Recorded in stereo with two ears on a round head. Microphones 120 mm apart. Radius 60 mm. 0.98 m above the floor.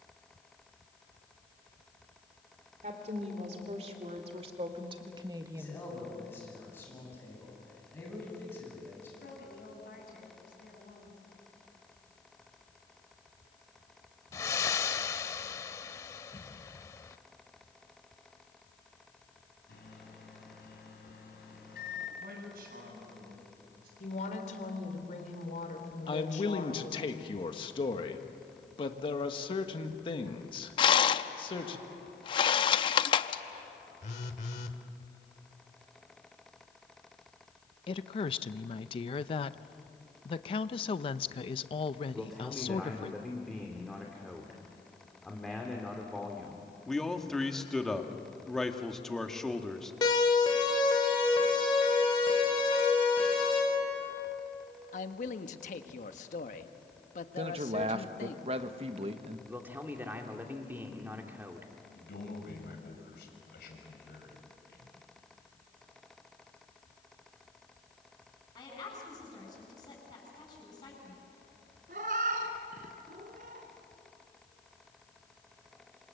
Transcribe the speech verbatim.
Captain Nemo's first words were spoken to the His Canadian. elbow rested on a small table, and he looked fixedly at the speaker. Brody, the old bartender, was here alone. My good Sherlock Holmes. He wanted Tony to bring him water from the I'm willing to take your story, but there are certain things, certain... It occurs to me, my dear, that the Countess Olenska is already a sort of... I'm a living being, not a code. A man and not a volume. We all three stood up, rifles to our shoulders. I'm willing to take your story, but there Senator are certain laughed, things... but rather feebly, and... will tell me that I am a living being, not a code. If you don't obey my orders, I shall be very angry. I had asked Missus Darcy to set that statue aside for me.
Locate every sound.
2.8 s a woman speaking: 50° right (ahead or behind), 4 m; by 5.8 s 15° right (ahead or behind), 1.1 m
5.5 s a man speaking: 15° left (ahead or behind), 9 m
9.2 s a woman speaking: 75° left (ahead or behind), 6.5 m
14.3 s breathing: 25° left (ahead or behind), 0.8 m
19.7 s a microwave: 80° left, 5 m
22.2 s a man speaking: 75° right (ahead or behind), 8 m
24.0 s a woman speaking: 60° left (ahead or behind), 3.5 m
26.1 s a man speaking: 40° left (ahead or behind), 1.6 m
30.8 s a rattle: 35° left (ahead or behind), 0.6 m
34.0 s a phone buzzing: 50° left (ahead or behind), 1.4 m
37.9 s a woman speaking: 40° left (ahead or behind), 0.7 m
42.1 s a man speaking: 5° left (ahead or behind), 2 m
46.9 s a man speaking: 5° left (ahead or behind), 1.6 m
50.0 s a siren: 35° left (ahead or behind), 3 m; by 53.6 s 40° left (ahead or behind), 8.5 m
54.9 s a man speaking: 60° left (ahead or behind), 1.4 m
57.4 s a man speaking: 45° right (ahead or behind), 1.2 m
59.5 s a man speaking: 15° right (ahead or behind), 2.5 m
62.0 s a man speaking: 85° left, 6 m
68.5 s a woman speaking: 30° left (ahead or behind), 8.5 m
71.9 s a cat meowing: 70° right (ahead or behind), 2.5 m